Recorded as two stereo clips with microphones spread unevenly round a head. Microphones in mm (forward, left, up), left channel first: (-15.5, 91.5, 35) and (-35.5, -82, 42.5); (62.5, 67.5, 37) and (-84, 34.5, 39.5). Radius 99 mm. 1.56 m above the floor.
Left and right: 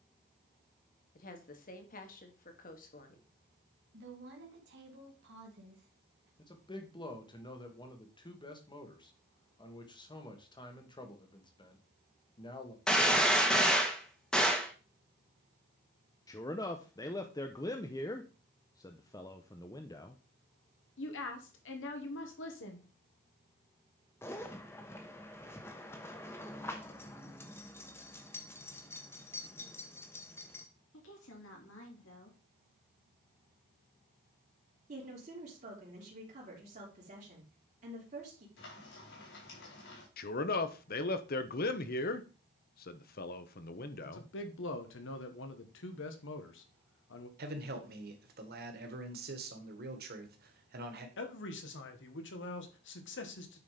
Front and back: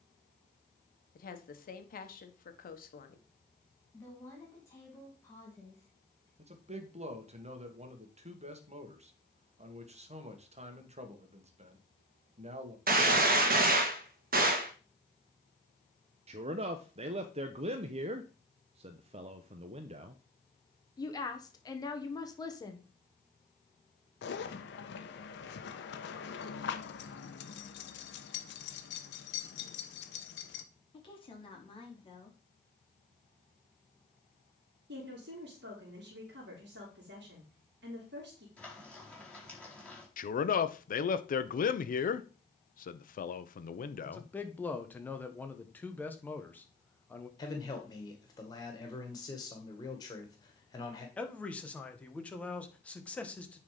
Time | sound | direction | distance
1.1 | a woman speaking | 40° left | 1.5 m
3.9 | a woman speaking | 65° right | 2 m
6.4 | a man speaking | 150° left | 1.8 m
12.9 | a gunshot | 170° left | 1.8 m
16.3 | a man speaking | 155° left | 0.7 m
21.0 | a woman speaking | 80° left | 1.5 m
24.2 | a zipper | 5° left | 0.9 m
30.9 | a woman speaking | 70° left | 3.5 m
34.9 | a woman speaking | 145° right | 3 m
38.6 | frying | 95° left | 4 m
40.2 | a man speaking | 45° left | 0.9 m
44.0 | a man speaking | 90° left | 1.2 m
47.4 | a man speaking | 55° right | 1.6 m
51.2 | a man speaking | 95° left | 1.8 m